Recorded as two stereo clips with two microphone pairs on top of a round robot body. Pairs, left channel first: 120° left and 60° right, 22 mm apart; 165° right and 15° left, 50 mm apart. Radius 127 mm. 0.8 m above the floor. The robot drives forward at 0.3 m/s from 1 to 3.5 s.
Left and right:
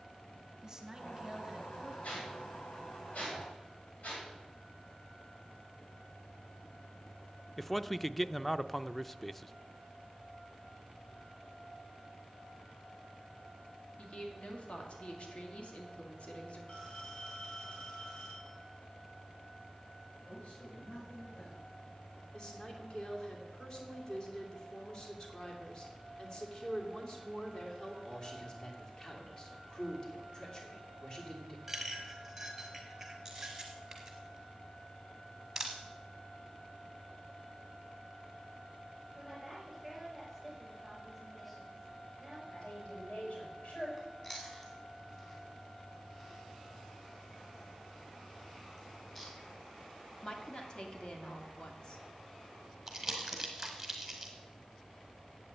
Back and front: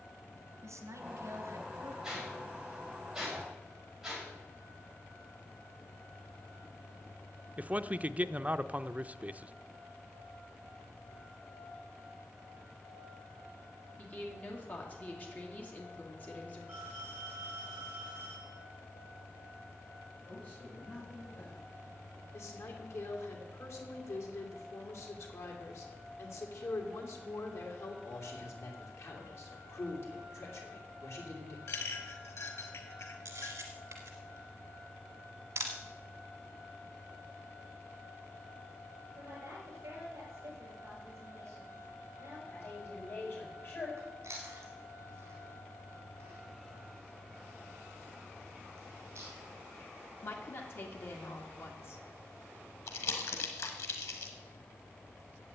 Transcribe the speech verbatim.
Miss Nightingale had hoped to. If once we could get them out upon the roof spaces. He gave no thought to the extraneous influence it exerted. Notes were nothing about. Miss Nightingale had personally visited the former subscribers and secured once more their help. Or she has met with cowardice or cruelty or treachery where she didn't do. But my back is barely that stiff with the coffees and biscuits. Now, I ain't in danger for sure. Mike could not take it in all at once.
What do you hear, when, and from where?
0.6 s a woman speaking: 15° left, 1.7 m
2.0 s a whoosh: 95° left, 4 m; by 4.3 s 100° left, 4 m
7.6 s a man speaking: 65° left, 0.6 m
14.0 s a woman speaking: 140° left, 2.5 m
16.7 s a phone ringing: 80° left, 5 m
20.2 s a man speaking: 140° left, 6 m
22.3 s a woman speaking: straight behind, 2.5 m
28.0 s a man speaking: 175° left, 3 m
31.7 s a clink: 140° right, 1.5 m
33.2 s a camera shutter: 5° left, 0.7 m
39.1 s a woman speaking: 40° left, 5 m
42.5 s a woman speaking: 160° left, 5 m
44.0 s chewing: 50° left, 4 m
50.2 s a woman speaking: 165° left, 2 m
52.9 s crumpling: 135° right, 1.2 m